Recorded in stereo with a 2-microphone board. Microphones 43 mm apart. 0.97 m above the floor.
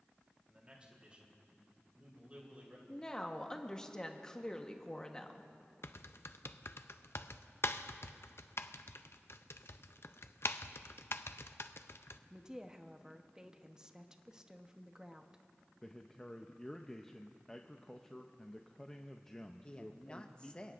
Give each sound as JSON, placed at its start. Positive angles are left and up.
{"t": 0.5, "sound": "a man speaking", "side_deg": -25, "distance_m": 3.0}
{"t": 2.9, "sound": "a woman speaking", "side_deg": 15, "distance_m": 1.1}
{"t": 5.8, "sound": "typing on a keyboard", "side_deg": 65, "distance_m": 0.5}
{"t": 12.3, "sound": "a woman speaking", "side_deg": -15, "distance_m": 0.9}
{"t": 15.8, "sound": "a man speaking", "side_deg": 10, "distance_m": 0.6}
{"t": 19.6, "sound": "a man speaking", "side_deg": 25, "distance_m": 0.9}